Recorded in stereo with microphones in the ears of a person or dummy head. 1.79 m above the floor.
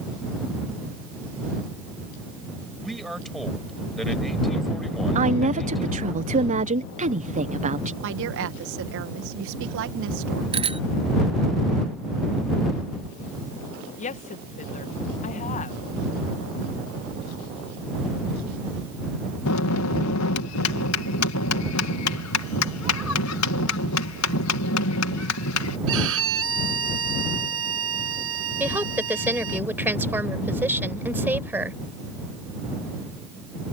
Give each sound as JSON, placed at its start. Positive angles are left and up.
{"t": 2.8, "sound": "a man speaking", "side_deg": 0}
{"t": 5.2, "sound": "a woman speaking", "side_deg": -40}
{"t": 8.0, "sound": "a woman speaking", "side_deg": -65}
{"t": 10.5, "sound": "a bicycle bell", "side_deg": -30}
{"t": 14.0, "sound": "a woman speaking", "side_deg": 40}
{"t": 19.4, "sound": "a bell", "side_deg": 85}
{"t": 25.9, "sound": "a violin", "side_deg": -75}
{"t": 28.6, "sound": "a woman speaking", "side_deg": -10}